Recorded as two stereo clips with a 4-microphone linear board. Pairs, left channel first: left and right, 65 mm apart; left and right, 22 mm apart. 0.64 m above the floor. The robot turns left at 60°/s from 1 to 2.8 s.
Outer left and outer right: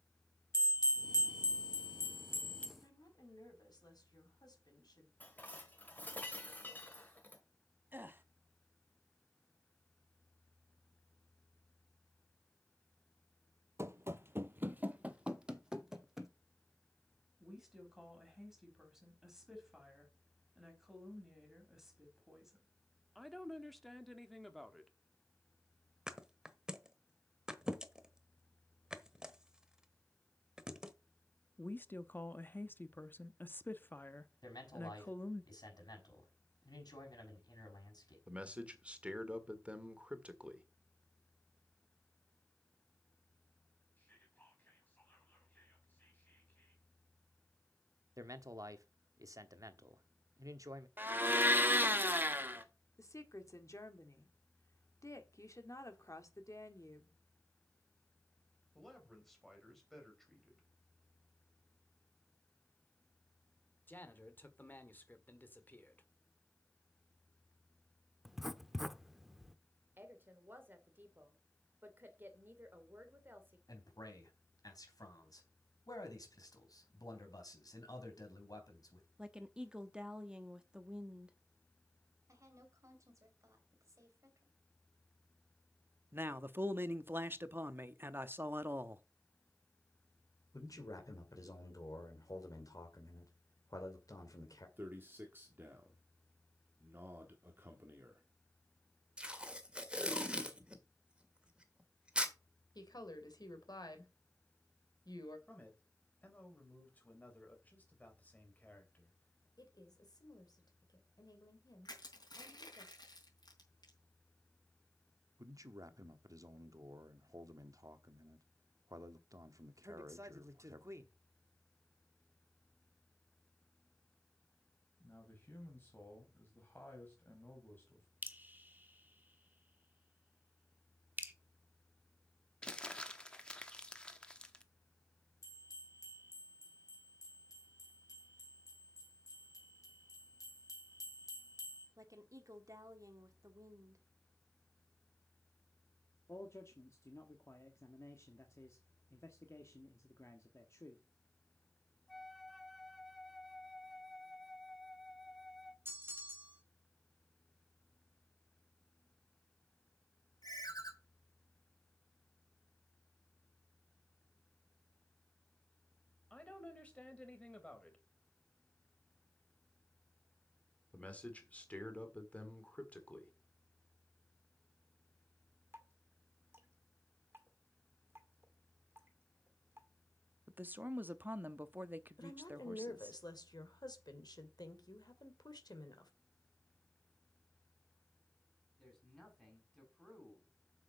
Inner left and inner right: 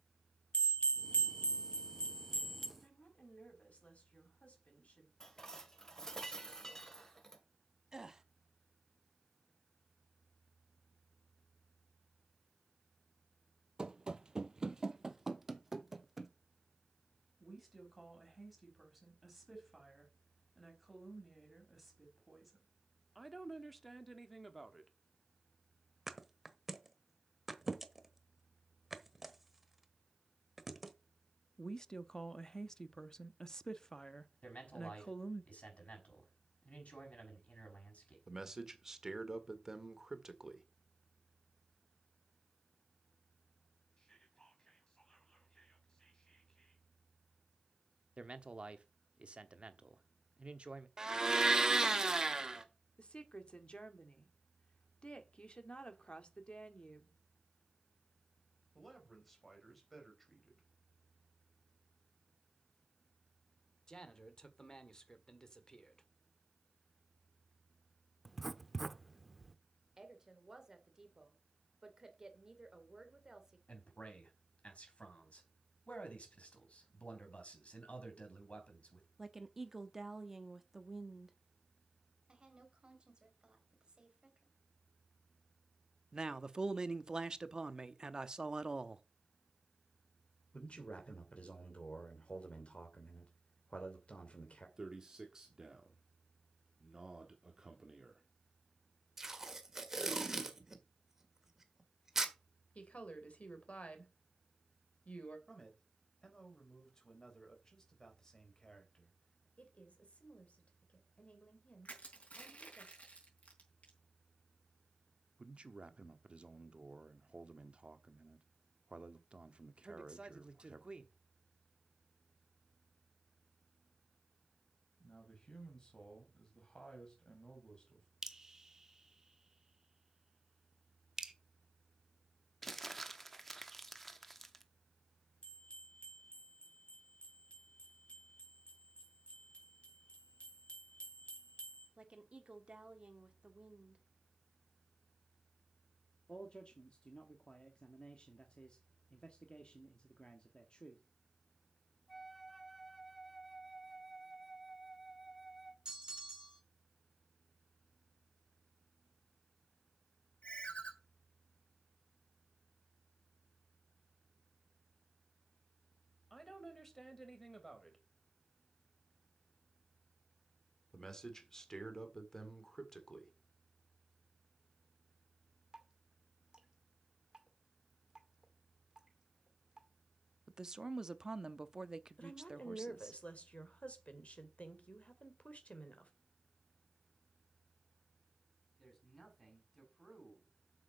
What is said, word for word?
I'm rather nervous lest your husband should... Ugh. We still call a hasty person a spitfire and a calumniator a spit poison. I don't understand anything about it. We still call a hasty person a spitfire. Their mental and life calum- is sentimental, an enjoyment of an inner landscape. The message stared up at them cryptically. Their mental life is sentimental, an enjoyment... The secret's in Germany. Dick, you should not have crossed the Danube. The labyrinth spider's better treated. Janitor took the manuscript and disappeared. Egerton was at the depot, but could get neither a word with Elsie. And pray, asked Franz, where are these pistols, blunderbusses, and other deadly weapons with... Like an eagle dallying with the wind. I had no conscience or thought but to save Frederick. Now the full meaning flashed upon me, and I saw it all. Wouldn't you wrap him up at his own door and hold him in talk a minute, while I looked on from the cap... Thirty-six down. Nod accompanier. He colored as he replied, You are from it. M O removed to another of just about the same character. It is a similar certificate, enabling him and his... Wouldn't you wrap him up at his own door and hold him in talk a minute, while I looked on from the carriage? Turned excitedly to the Queen. Now the human soul is the highest and noblest of... Like an eagle dallying with the wind. All judgments do not require examination, that is, investigation into the grounds of their truth. I don't understand anything about it. The message stared up at them cryptically. But the storm was upon them before they could but reach I'm their horses. I'm nervous lest your husband should think you haven't pushed him enough. There's nothing to prove.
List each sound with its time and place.
0.5 s a bell: 120° left, 1.5 m; by 2.7 s 15° left, 1.5 m
2.8 s a woman speaking: 75° left (ahead or behind), 5.5 m
5.2 s dishes clattering: 25° left (ahead or behind), 2 m
7.9 s a gasp: 30° right (ahead or behind), 1.0 m
13.8 s running footsteps: 40° right (ahead or behind), 0.8 m; by 16.3 s 5° right (ahead or behind), 1.4 m
17.4 s a woman speaking: 5° right (ahead or behind), 5 m
23.1 s a woman speaking: centre (ahead or behind), 1.4 m
26.1 s a thud: 10° right (ahead or behind), 1.1 m
31.6 s a woman speaking: 30° left (ahead or behind), 0.7 m
34.4 s a man speaking: 75° left (ahead or behind), 5.5 m
38.3 s a man speaking: 20° right (ahead or behind), 1.7 m
44.0 s whispering: 25° left (ahead or behind), 5 m
48.2 s a man speaking: 55° right (ahead or behind), 1.1 m
51.0 s a blender: 30° right (ahead or behind), 1.2 m
53.0 s a woman speaking: 50° left (ahead or behind), 1.7 m
58.8 s a man speaking: 5° left (ahead or behind), 4 m
63.9 s a man speaking: 25° left (ahead or behind), 1.6 m
68.2 s writing: centre (ahead or behind), 0.8 m
70.0 s a woman speaking: 30° right (ahead or behind), 2 m
73.7 s a man speaking: 65° left (ahead or behind), 3.5 m
79.2 s a woman speaking: 15° right (ahead or behind), 0.8 m
82.3 s a woman speaking: 45° right (ahead or behind), 3 m
86.1 s a man speaking: 35° right (ahead or behind), 0.8 m
90.5 s a man speaking: 55° left (ahead or behind), 2.5 m
94.8 s a man speaking: 30° right (ahead or behind), 1.5 m
99.2 s tape being pulled: 15° right (ahead or behind), 1.8 m
102.8 s a woman speaking: 75° left (ahead or behind), 2.5 m
105.5 s a man speaking: 25° left (ahead or behind), 3.5 m
109.6 s a woman speaking: 70° left (ahead or behind), 3 m
111.8 s crushing: 85° left, 4 m
115.4 s a man speaking: 55° right (ahead or behind), 1.0 m
119.8 s a man speaking: 45° right (ahead or behind), 1.2 m
125.0 s a man speaking: 30° left (ahead or behind), 3 m
128.2 s dripping: 25° right (ahead or behind), 1.1 m
132.6 s crumpling: 15° left (ahead or behind), 1.1 m
135.4 s a bell: 55° left (ahead or behind), 4 m
142.0 s a woman speaking: 55° right (ahead or behind), 1.4 m
146.3 s a man speaking: 45° left (ahead or behind), 1.3 m
152.1 s a flute: centre (ahead or behind), 1.0 m
155.8 s a bell: 35° right (ahead or behind), 1.9 m
160.4 s a ringtone: 65° left (ahead or behind), 3 m
166.3 s a woman speaking: 20° left (ahead or behind), 2.5 m
170.9 s a man speaking: 20° left (ahead or behind), 1.9 m
175.7 s dripping: 35° right (ahead or behind), 2 m
180.5 s a woman speaking: 30° right (ahead or behind), 0.7 m
182.2 s a woman speaking: 75° left (ahead or behind), 1.9 m
188.8 s a man speaking: 10° left (ahead or behind), 6 m